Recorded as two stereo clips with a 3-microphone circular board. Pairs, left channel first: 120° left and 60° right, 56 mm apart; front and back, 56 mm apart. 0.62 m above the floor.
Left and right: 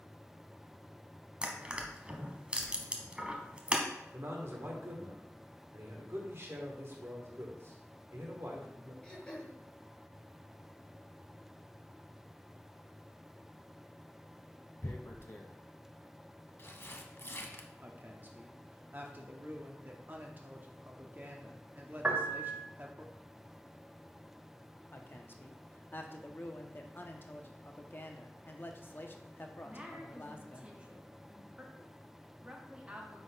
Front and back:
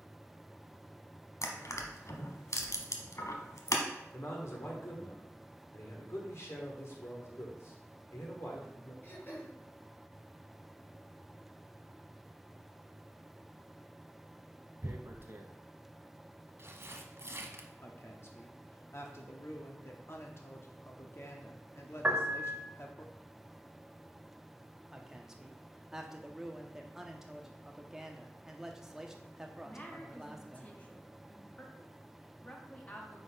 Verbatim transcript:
The man was a white goodman, and he had a goodly share of this world's goods. He had a wife. Paper clear. I can't speak. After the ruin of unintelligent propaganda and legislation have I can't speak. After the ruin that unintelligent propaganda and legislation have brought upon Alaska. Roughly outward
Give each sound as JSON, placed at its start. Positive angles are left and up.
{"t": 1.4, "sound": "crushing", "azimuth_deg": 10, "distance_m": 1.0}
{"t": 4.1, "sound": "a man speaking", "azimuth_deg": -30, "distance_m": 1.4}
{"t": 9.0, "sound": "throat clearing", "azimuth_deg": 45, "distance_m": 2.0}
{"t": 14.8, "sound": "tearing paper", "azimuth_deg": 150, "distance_m": 0.7}
{"t": 17.8, "sound": "a woman speaking", "azimuth_deg": -20, "distance_m": 0.8}
{"t": 22.0, "sound": "a piano", "azimuth_deg": -120, "distance_m": 0.9}
{"t": 24.9, "sound": "a woman speaking", "azimuth_deg": 100, "distance_m": 0.7}
{"t": 29.6, "sound": "a woman speaking", "azimuth_deg": -15, "distance_m": 1.1}